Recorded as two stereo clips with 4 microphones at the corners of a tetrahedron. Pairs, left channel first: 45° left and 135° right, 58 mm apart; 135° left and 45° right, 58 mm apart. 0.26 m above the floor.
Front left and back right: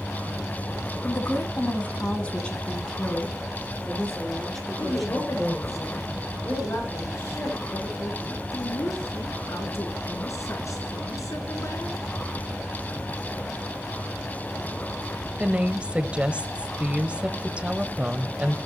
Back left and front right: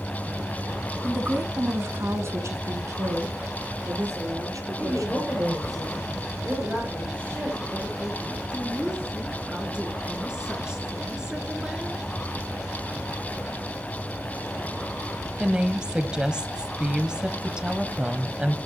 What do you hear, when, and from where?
1.0 s a woman speaking: 5° left, 2 m; by 5.8 s 45° right, 5.5 m
4.8 s a woman speaking: 15° left, 5 m
8.5 s a woman speaking: 30° left, 3.5 m
15.4 s a woman speaking: 100° right, 1.1 m